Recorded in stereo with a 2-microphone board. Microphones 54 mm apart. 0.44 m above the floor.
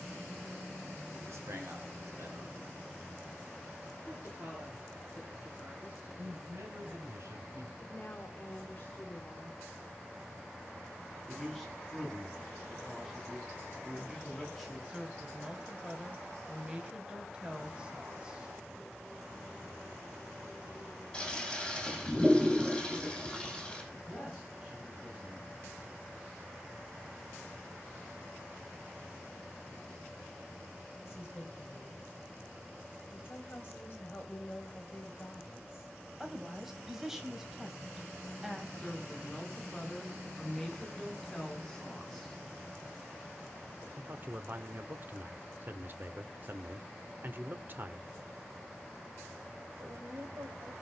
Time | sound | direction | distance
1.3 | a man speaking | 65° right (ahead or behind) | 4.5 m
4.0 | a woman speaking | 30° right (ahead or behind) | 6.5 m
6.2 | a man speaking | 60° right (ahead or behind) | 3.5 m
7.8 | a woman speaking | 35° left (ahead or behind) | 1.7 m
11.3 | a man speaking | centre (ahead or behind) | 4.5 m
14.9 | a woman speaking | 20° right (ahead or behind) | 2.5 m
21.1 | a toilet flushing | 15° left (ahead or behind) | 5 m
24.1 | a man speaking | 10° left (ahead or behind) | 8.5 m
31.0 | a woman speaking | 35° left (ahead or behind) | 2 m
36.2 | a woman speaking | 10° right (ahead or behind) | 2.5 m
38.8 | a woman speaking | 10° left (ahead or behind) | 4.5 m
44.0 | a man speaking | 40° right (ahead or behind) | 1.1 m
49.8 | a woman speaking | 60° right (ahead or behind) | 2.5 m